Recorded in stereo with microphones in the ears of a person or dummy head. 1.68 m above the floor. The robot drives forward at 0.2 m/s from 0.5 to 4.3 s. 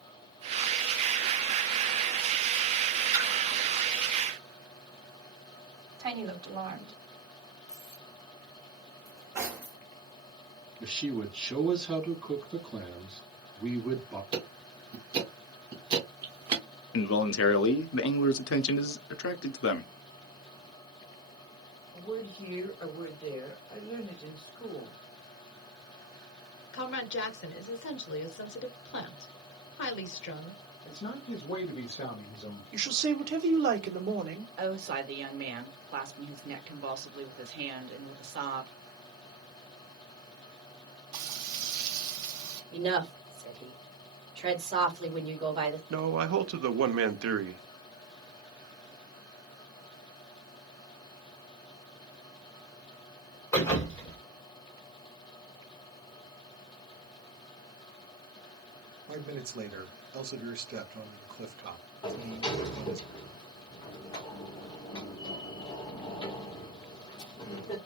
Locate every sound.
3.1 s a splash: 20° right (ahead or behind), 1.1 m
6.0 s a woman speaking: 25° right (ahead or behind), 2 m
7.7 s a dropped coin: 20° left (ahead or behind), 2.0 m
9.1 s cutlery clinking: 10° right (ahead or behind), 1.8 m
10.8 s a man speaking: centre (ahead or behind), 2 m
14.3 s ticking: 20° right (ahead or behind), 1.1 m
16.9 s a man speaking: 70° left (ahead or behind), 0.5 m
21.9 s a woman speaking: 25° left (ahead or behind), 2.0 m
26.7 s a woman speaking: 60° left (ahead or behind), 0.7 m
30.9 s a man speaking: 35° left (ahead or behind), 0.9 m
32.7 s a woman speaking: 55° right (ahead or behind), 1.0 m
34.6 s a woman speaking: 60° right (ahead or behind), 1.1 m
41.1 s frying: 60° right (ahead or behind), 1.3 m
42.7 s a woman speaking: 25° right (ahead or behind), 1.5 m
45.9 s a man speaking: 75° right (ahead or behind), 0.7 m
53.5 s a thud: 20° left (ahead or behind), 2.5 m
59.1 s a man speaking: 45° right (ahead or behind), 0.9 m
62.0 s a sliding door: 30° left (ahead or behind), 0.8 m